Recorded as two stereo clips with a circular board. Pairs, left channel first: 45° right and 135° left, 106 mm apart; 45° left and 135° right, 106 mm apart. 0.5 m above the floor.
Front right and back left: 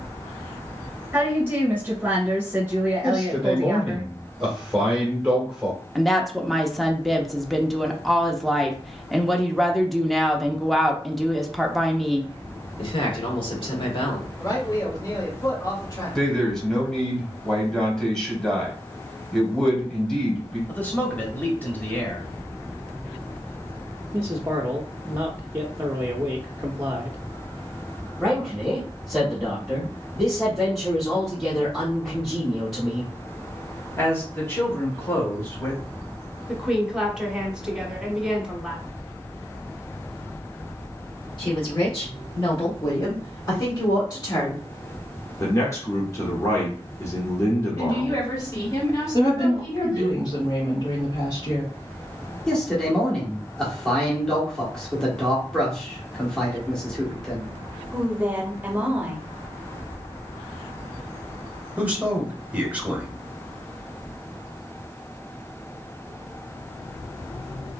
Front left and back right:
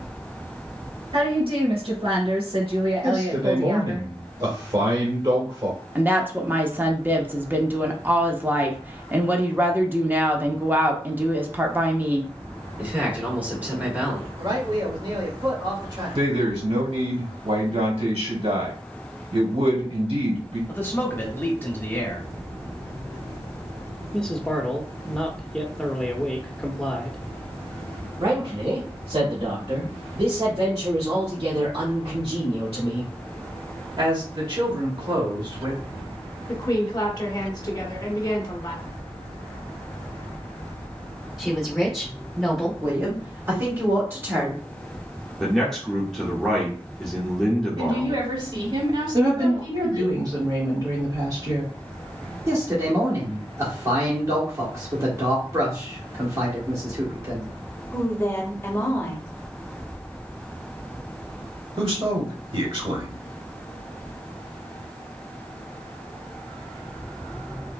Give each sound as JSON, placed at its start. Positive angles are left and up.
{"t": 1.1, "sound": "a woman speaking", "azimuth_deg": -155, "distance_m": 2.0}
{"t": 3.0, "sound": "a man speaking", "azimuth_deg": -145, "distance_m": 1.3}
{"t": 6.0, "sound": "a woman speaking", "azimuth_deg": -135, "distance_m": 0.7}
{"t": 12.8, "sound": "a man speaking", "azimuth_deg": -65, "distance_m": 1.4}
{"t": 14.4, "sound": "a man speaking", "azimuth_deg": -95, "distance_m": 2.0}
{"t": 16.1, "sound": "a man speaking", "azimuth_deg": -130, "distance_m": 2.5}
{"t": 20.7, "sound": "a man speaking", "azimuth_deg": 5, "distance_m": 1.2}
{"t": 24.1, "sound": "a man speaking", "azimuth_deg": 120, "distance_m": 0.7}
{"t": 28.2, "sound": "a man speaking", "azimuth_deg": -135, "distance_m": 2.0}
{"t": 34.0, "sound": "a man speaking", "azimuth_deg": -105, "distance_m": 2.0}
{"t": 36.5, "sound": "a woman speaking", "azimuth_deg": 55, "distance_m": 1.1}
{"t": 41.4, "sound": "a woman speaking", "azimuth_deg": -50, "distance_m": 1.5}
{"t": 42.8, "sound": "a woman speaking", "azimuth_deg": -75, "distance_m": 1.7}
{"t": 45.4, "sound": "a man speaking", "azimuth_deg": -40, "distance_m": 1.2}
{"t": 47.8, "sound": "a woman speaking", "azimuth_deg": -105, "distance_m": 3.0}
{"t": 49.1, "sound": "a woman speaking", "azimuth_deg": -90, "distance_m": 2.0}
{"t": 52.5, "sound": "a man speaking", "azimuth_deg": -120, "distance_m": 1.4}
{"t": 57.9, "sound": "a woman speaking", "azimuth_deg": 80, "distance_m": 1.0}
{"t": 61.8, "sound": "a man speaking", "azimuth_deg": -150, "distance_m": 1.5}